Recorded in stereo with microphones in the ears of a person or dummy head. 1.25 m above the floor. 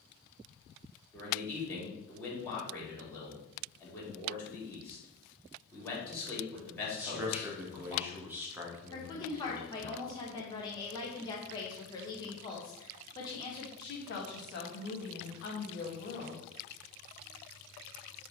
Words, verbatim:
During the evening, the wind moderated a little and went more to the east. We went to sleep with the best covers. The glacier was striking. Her quickened heart might almost have been running a life and death race with her leaping pulse, but she answered. She felt herself moving in an unreal world.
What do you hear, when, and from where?
1.1 s a man speaking: 10° left (ahead or behind), 3 m
7.0 s a man speaking: 10° right (ahead or behind), 1.5 m
8.9 s a woman speaking: 25° left (ahead or behind), 1.7 m
13.8 s a woman speaking: 55° left (ahead or behind), 2.0 m